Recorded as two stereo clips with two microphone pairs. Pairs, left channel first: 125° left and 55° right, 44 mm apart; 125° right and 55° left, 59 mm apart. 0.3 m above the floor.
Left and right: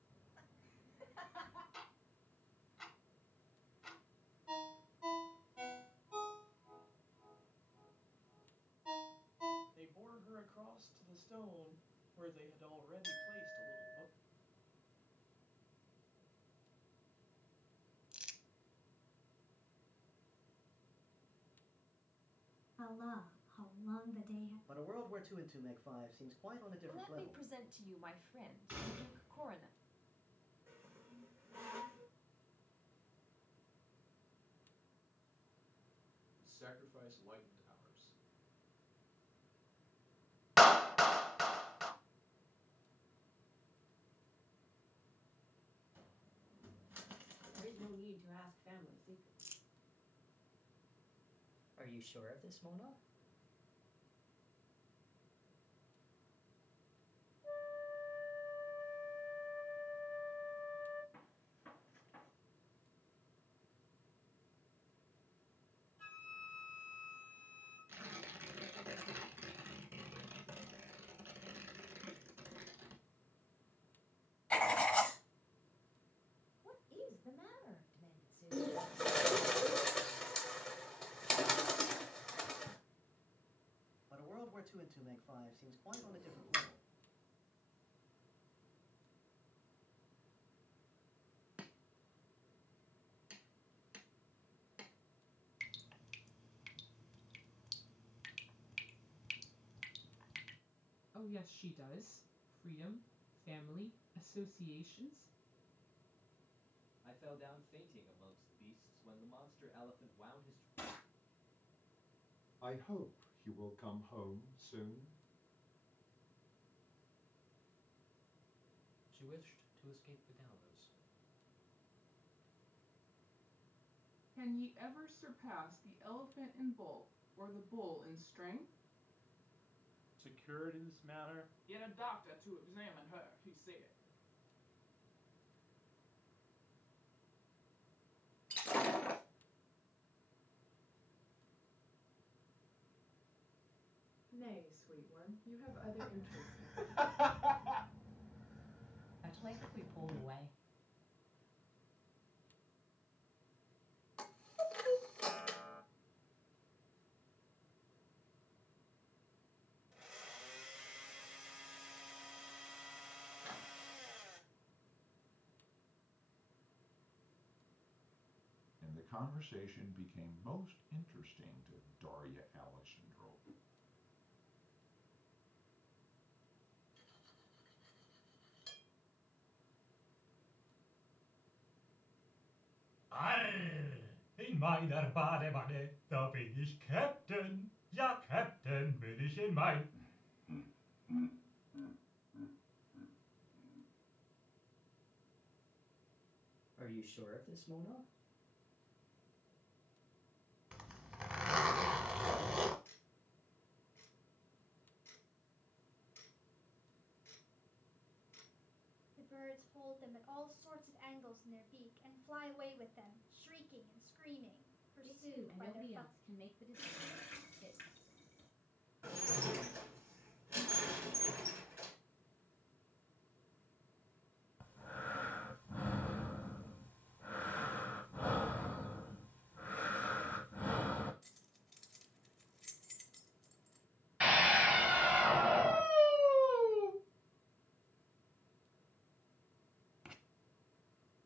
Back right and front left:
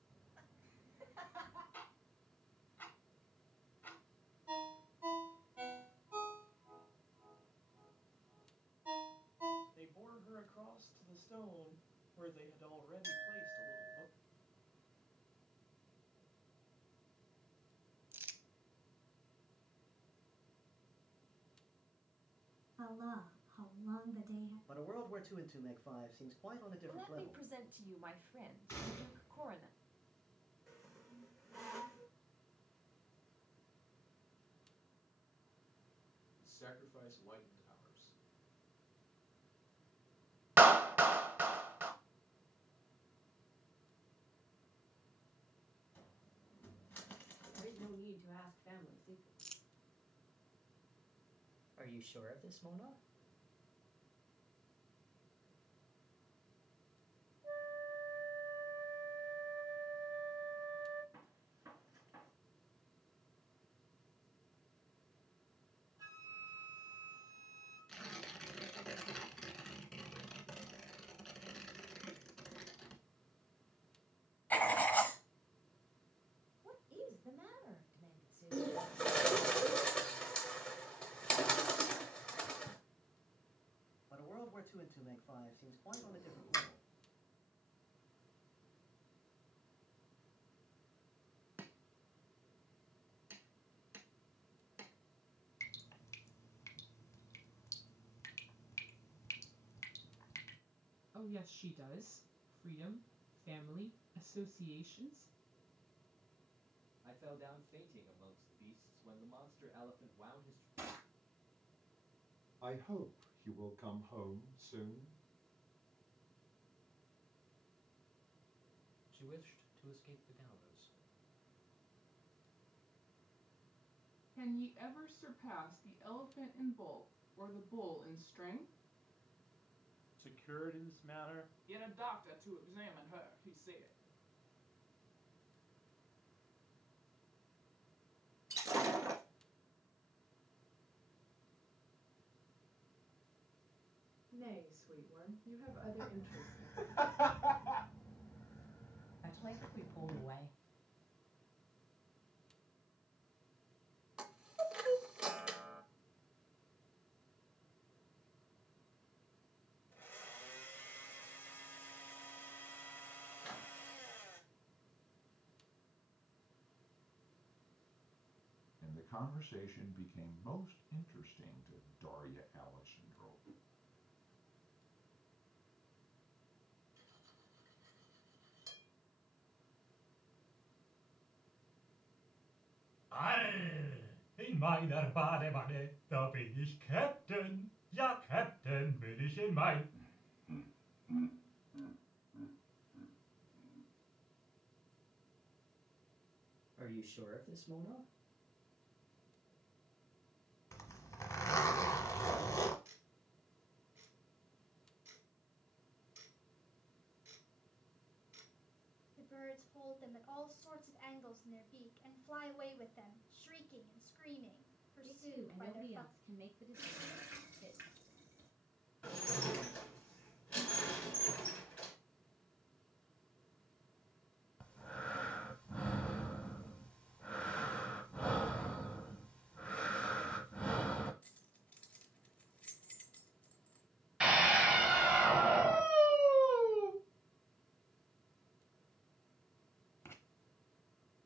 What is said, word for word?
They bore her across to the stone where they had already placed a little book. Allah, how long the day has... But a World War Two in two Meg five seems quite on a different level. Let me present to you my friend, Duke Coronet. Sacrifice lightened ours. There is no need to ask family secrets. Are you sure of this, Mona? Two and two Meg five seems quite on a different level. Oh yes, she does. Freedom, family, associations. I fell down fainting amongst the beasts when the monster elephant wound his... I hope you will come home soon. She wished to escape the gallows. Can ye ever surpass the elephant in bulk or the bull in strength? Secured in this matter? Get a doctor to examine her, he said. Nay, sweet one, you have other interests now. I'd like if we pulled away. And the conversation became most interesting to Darya Alexandrova. Arr! In meiner Badewanne, da bin ich Captain. Ja, Captain bin ich in mein... Are you sure of this, Mona? The birds hold them at all sorts of angles in their beak and fly away with them, shrieking and screaming, pursued by their... Nobody else can make the decision. It...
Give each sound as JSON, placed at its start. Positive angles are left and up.
{"t": 0.1, "sound": "laughter", "azimuth_deg": 115, "distance_m": 1.7}
{"t": 1.7, "sound": "ticking", "azimuth_deg": -150, "distance_m": 0.9}
{"t": 4.5, "sound": "a ringtone", "azimuth_deg": 0, "distance_m": 1.6}
{"t": 9.8, "sound": "a woman speaking", "azimuth_deg": -95, "distance_m": 1.2}
{"t": 13.0, "sound": "a clink", "azimuth_deg": 45, "distance_m": 1.5}
{"t": 18.1, "sound": "crumpling", "azimuth_deg": 5, "distance_m": 0.5}
{"t": 22.8, "sound": "a woman speaking", "azimuth_deg": 55, "distance_m": 3.5}
{"t": 24.7, "sound": "a man speaking", "azimuth_deg": -70, "distance_m": 1.1}
{"t": 26.9, "sound": "a woman speaking", "azimuth_deg": 0, "distance_m": 1.3}
{"t": 28.7, "sound": "a gunshot", "azimuth_deg": -90, "distance_m": 2.5}
{"t": 30.7, "sound": "a squeak", "azimuth_deg": -35, "distance_m": 1.5}
{"t": 36.4, "sound": "a man speaking", "azimuth_deg": -90, "distance_m": 2.5}
{"t": 40.6, "sound": "a clap", "azimuth_deg": 25, "distance_m": 0.8}
{"t": 46.0, "sound": "a cupboard door", "azimuth_deg": -75, "distance_m": 1.7}
{"t": 47.5, "sound": "a woman speaking", "azimuth_deg": -75, "distance_m": 2.5}
{"t": 49.4, "sound": "crumpling", "azimuth_deg": -45, "distance_m": 0.5}
{"t": 51.8, "sound": "a man speaking", "azimuth_deg": 30, "distance_m": 1.1}
{"t": 57.4, "sound": "a flute", "azimuth_deg": 65, "distance_m": 3.5}
{"t": 61.1, "sound": "a gunshot", "azimuth_deg": 70, "distance_m": 4.0}
{"t": 66.0, "sound": "a flute", "azimuth_deg": 65, "distance_m": 3.5}
{"t": 67.9, "sound": "tearing paper", "azimuth_deg": -45, "distance_m": 0.9}
{"t": 74.5, "sound": "writing", "azimuth_deg": 180, "distance_m": 0.9}
{"t": 76.6, "sound": "a woman speaking", "azimuth_deg": 100, "distance_m": 1.4}
{"t": 78.5, "sound": "a bird", "azimuth_deg": -175, "distance_m": 1.1}
{"t": 84.1, "sound": "a man speaking", "azimuth_deg": -110, "distance_m": 1.1}
{"t": 85.9, "sound": "a pop", "azimuth_deg": -115, "distance_m": 1.4}
{"t": 91.6, "sound": "chopping", "azimuth_deg": 0, "distance_m": 0.9}
{"t": 95.6, "sound": "dripping", "azimuth_deg": -150, "distance_m": 0.9}
{"t": 101.1, "sound": "a woman speaking", "azimuth_deg": 100, "distance_m": 2.5}
{"t": 107.0, "sound": "a man speaking", "azimuth_deg": 65, "distance_m": 2.0}
{"t": 110.8, "sound": "crushing", "azimuth_deg": 85, "distance_m": 3.5}
{"t": 112.6, "sound": "a man speaking", "azimuth_deg": 80, "distance_m": 2.5}
{"t": 119.1, "sound": "a man speaking", "azimuth_deg": -175, "distance_m": 1.5}
{"t": 124.4, "sound": "a woman speaking", "azimuth_deg": -75, "distance_m": 2.0}
{"t": 130.2, "sound": "a man speaking", "azimuth_deg": -90, "distance_m": 1.1}
{"t": 131.7, "sound": "a woman speaking", "azimuth_deg": 85, "distance_m": 2.0}
{"t": 138.5, "sound": "breaking glass", "azimuth_deg": 65, "distance_m": 1.7}
{"t": 144.3, "sound": "a woman speaking", "azimuth_deg": 80, "distance_m": 3.5}
{"t": 145.7, "sound": "laughter", "azimuth_deg": -135, "distance_m": 1.4}
{"t": 149.2, "sound": "a woman speaking", "azimuth_deg": -115, "distance_m": 1.7}
{"t": 154.2, "sound": "a chime", "azimuth_deg": 95, "distance_m": 0.6}
{"t": 159.9, "sound": "a blender", "azimuth_deg": -115, "distance_m": 0.9}
{"t": 163.4, "sound": "a microwave", "azimuth_deg": -50, "distance_m": 2.0}
{"t": 168.8, "sound": "a man speaking", "azimuth_deg": -120, "distance_m": 2.0}
{"t": 173.4, "sound": "a whoosh", "azimuth_deg": 80, "distance_m": 2.5}
{"t": 177.0, "sound": "cutlery clinking", "azimuth_deg": 45, "distance_m": 1.8}
{"t": 183.1, "sound": "singing", "azimuth_deg": -165, "distance_m": 1.3}
{"t": 189.9, "sound": "laughter", "azimuth_deg": 35, "distance_m": 1.1}
{"t": 196.8, "sound": "a man speaking", "azimuth_deg": 75, "distance_m": 3.0}
{"t": 200.7, "sound": "a zipper", "azimuth_deg": -120, "distance_m": 1.1}
{"t": 202.8, "sound": "ticking", "azimuth_deg": 90, "distance_m": 1.7}
{"t": 209.2, "sound": "a woman speaking", "azimuth_deg": -65, "distance_m": 1.2}
{"t": 215.0, "sound": "a woman speaking", "azimuth_deg": 95, "distance_m": 3.0}
{"t": 216.7, "sound": "a running tap", "azimuth_deg": 95, "distance_m": 3.0}
{"t": 219.0, "sound": "dishes clattering", "azimuth_deg": -60, "distance_m": 2.5}
{"t": 224.6, "sound": "breathing", "azimuth_deg": 160, "distance_m": 0.8}
{"t": 231.2, "sound": "keys jangling", "azimuth_deg": -150, "distance_m": 0.7}
{"t": 234.2, "sound": "a scream", "azimuth_deg": -15, "distance_m": 1.9}
{"t": 240.1, "sound": "writing", "azimuth_deg": -120, "distance_m": 0.8}